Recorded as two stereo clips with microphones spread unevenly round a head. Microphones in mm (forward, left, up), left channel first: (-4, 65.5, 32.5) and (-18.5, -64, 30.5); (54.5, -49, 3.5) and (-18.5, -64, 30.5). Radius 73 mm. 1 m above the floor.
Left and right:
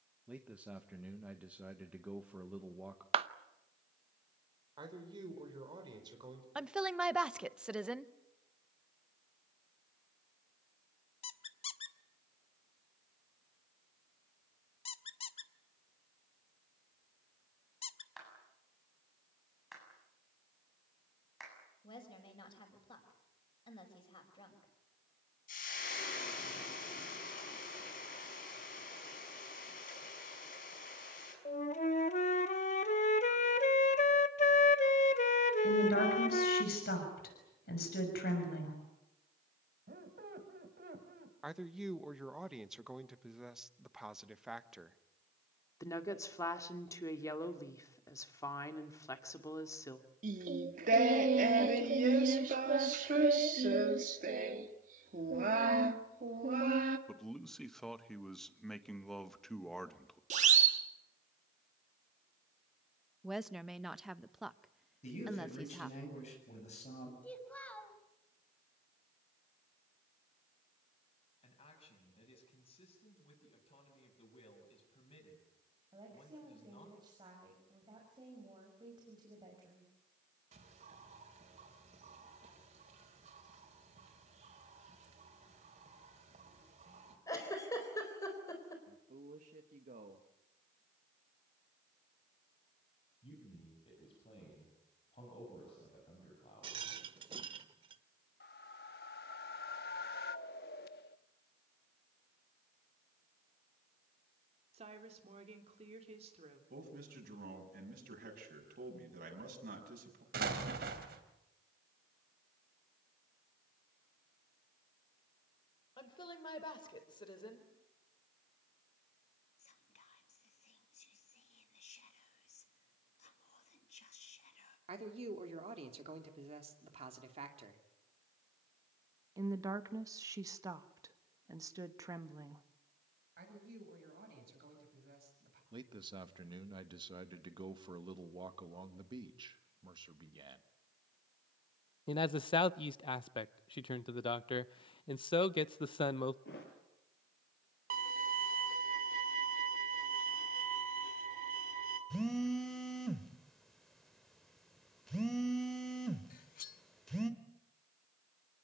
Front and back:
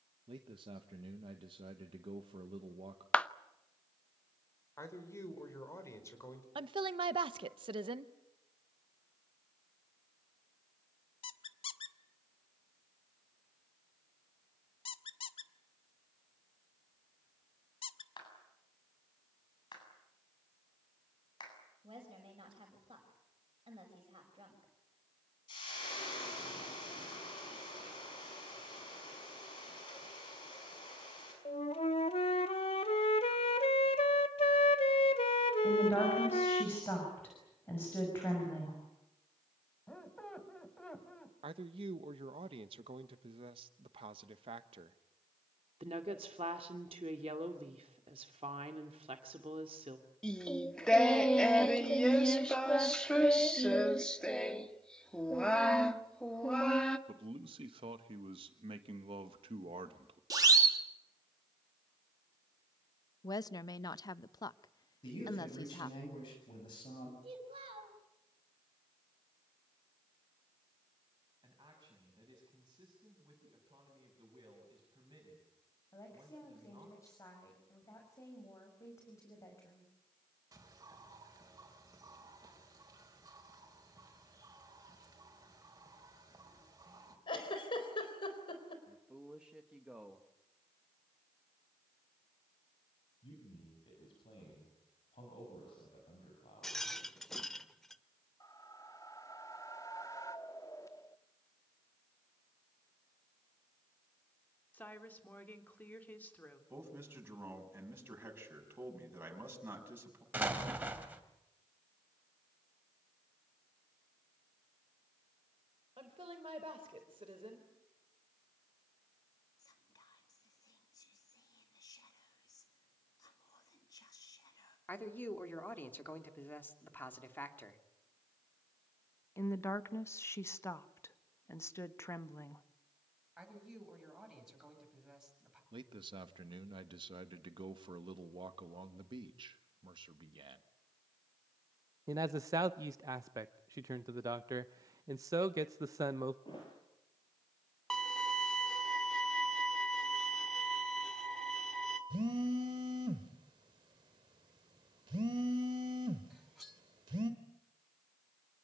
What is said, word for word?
Late this afternoon, I decided to go for a little walk. Either you or your audience are going to... I'm filling my basket, citizen. Wesner may not have the pluck, unless he's half drunk. In the darkness she stopped and stood trembling. Either you or your audience are going to possess the positive factor. The nuggets flattened to a yellow leaf as fine and flexible as silk. But Lucy thought he was making love too ardently. Wesner may not have the pluck, unless he's half... Anguish with a sob. An action that is consistent with the autonomy of the will is permitted. Alexia moved into its side, and without saying more, went into the bedroom. And foolish if you go. Mutiny, it was plain, hung over us like a thundercloud. Cyrus Morgan cleared his throat. Both Mister Jerome and Mister Heckscher told me that I must not disappoint. I'm filling my basket, citizen. Sometimes the things you see in the shadows are more than just shadows. Either you or your audience are going to possess the positive factor. In the darkness, she stopped and stood trembling. Either you or your audience are going to possess the... Late this afternoon, I decided to go for a little walk along the beach, Mercer began. It has a southeast aspect, she turned to the doctor, and so gets the sun most...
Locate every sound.
0.3 s a man speaking: 175° right, 1.3 m
3.1 s a clap: 50° right, 0.8 m
4.8 s a man speaking: 35° right, 4 m
6.5 s a woman speaking: 175° right, 0.9 m
11.2 s a squeak: 35° left, 0.6 m
18.2 s a clap: 5° right, 8 m
21.8 s a woman speaking: 140° left, 5.5 m
25.5 s frying: 55° left, 6 m
31.4 s a flute: 45° left, 0.7 m
35.6 s a woman speaking: 85° left, 6.5 m
39.9 s a squeak: 70° right, 2.5 m
41.4 s a man speaking: straight behind, 1.0 m
45.8 s a woman speaking: 150° left, 2 m
50.2 s singing: 65° right, 1.7 m
57.1 s a man speaking: 170° left, 1.6 m
60.3 s a siren: 120° right, 2.5 m
63.2 s a woman speaking: 10° right, 0.6 m
65.0 s a man speaking: 45° left, 8.5 m
67.2 s a child speaking: 165° left, 4.5 m
71.4 s a man speaking: 130° left, 6 m
75.9 s a woman speaking: 35° right, 6 m
80.5 s a bird: 130° right, 4.5 m
87.3 s a giggle: 15° left, 4 m
88.9 s a man speaking: 80° right, 1.8 m
93.2 s a man speaking: 30° left, 6 m
96.6 s a rattle: 105° right, 0.7 m
98.4 s a whoosh: 90° left, 0.7 m
104.7 s a woman speaking: 50° right, 3.5 m
106.7 s a man speaking: 105° right, 7 m
110.3 s an explosion: 105° right, 3 m
116.0 s a woman speaking: 140° left, 4 m
119.6 s whispering: 50° left, 2 m
124.9 s a man speaking: 50° right, 2.5 m
129.4 s a woman speaking: 30° right, 1.3 m
133.4 s a man speaking: 85° right, 8 m
135.7 s a man speaking: 150° right, 1.4 m
142.1 s a man speaking: 130° left, 0.6 m
146.4 s a thud: 75° left, 4.5 m
147.9 s a violin: 70° right, 2.0 m
152.1 s a phone buzzing: 170° left, 1.4 m
156.3 s cutlery clinking: 105° left, 1.1 m